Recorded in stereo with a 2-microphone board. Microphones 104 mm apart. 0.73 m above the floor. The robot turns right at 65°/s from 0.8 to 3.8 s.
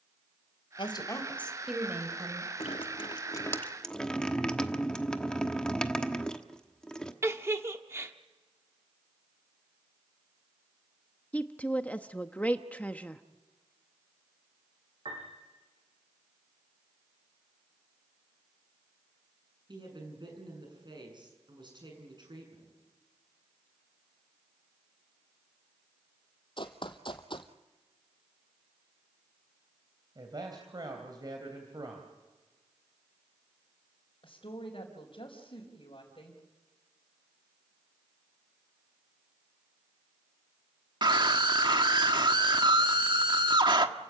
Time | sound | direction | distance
0.8 | a woman speaking | 125° left | 3 m
2.6 | dripping | 95° left | 1.1 m
7.2 | a giggle | 25° right (ahead or behind) | 1.3 m
11.3 | a woman speaking | 15° left (ahead or behind) | 0.8 m
15.1 | a piano | 50° right (ahead or behind) | 6.5 m
19.7 | a woman speaking | 45° right (ahead or behind) | 7.5 m
26.6 | running footsteps | 50° left (ahead or behind) | 1.4 m
30.1 | a man speaking | 40° right (ahead or behind) | 3 m
34.2 | a woman speaking | 50° left (ahead or behind) | 4.5 m
41.0 | a scream | 45° right (ahead or behind) | 1.6 m